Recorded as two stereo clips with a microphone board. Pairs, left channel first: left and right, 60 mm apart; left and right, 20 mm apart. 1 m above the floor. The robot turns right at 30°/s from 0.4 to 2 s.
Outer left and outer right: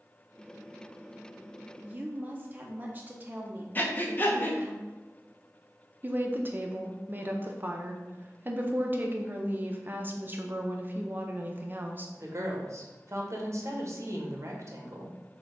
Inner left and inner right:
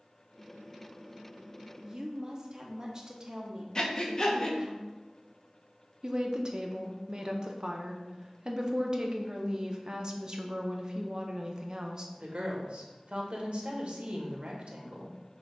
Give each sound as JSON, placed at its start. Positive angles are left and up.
{"t": 1.8, "sound": "a woman speaking", "side_deg": -30, "distance_m": 0.6}
{"t": 3.8, "sound": "breathing", "side_deg": 30, "distance_m": 0.7}
{"t": 6.0, "sound": "a woman speaking", "side_deg": -35, "distance_m": 0.6}
{"t": 12.2, "sound": "a woman speaking", "side_deg": -55, "distance_m": 1.0}